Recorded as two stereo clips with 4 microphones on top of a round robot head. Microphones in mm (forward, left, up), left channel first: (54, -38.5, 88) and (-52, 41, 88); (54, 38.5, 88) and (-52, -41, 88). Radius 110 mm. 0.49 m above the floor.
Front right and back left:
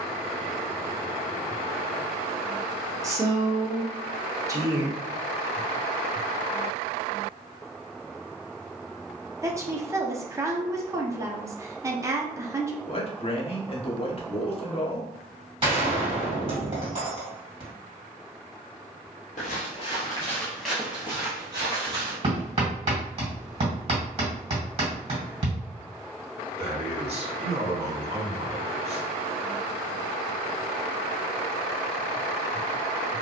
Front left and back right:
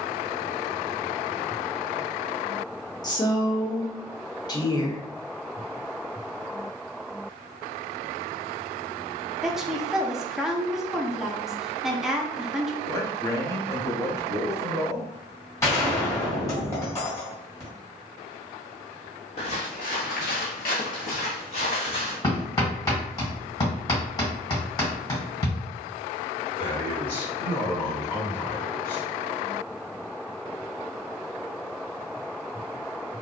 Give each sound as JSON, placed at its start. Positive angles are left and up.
{"t": 3.0, "sound": "a woman speaking", "azimuth_deg": 85, "distance_m": 1.1}
{"t": 9.4, "sound": "a woman speaking", "azimuth_deg": 135, "distance_m": 0.7}
{"t": 12.8, "sound": "a man speaking", "azimuth_deg": -20, "distance_m": 0.9}
{"t": 15.6, "sound": "a gunshot", "azimuth_deg": 100, "distance_m": 1.9}
{"t": 19.4, "sound": "footsteps", "azimuth_deg": -5, "distance_m": 0.8}
{"t": 22.2, "sound": "hammering", "azimuth_deg": 100, "distance_m": 1.8}
{"t": 26.6, "sound": "a man speaking", "azimuth_deg": 110, "distance_m": 1.8}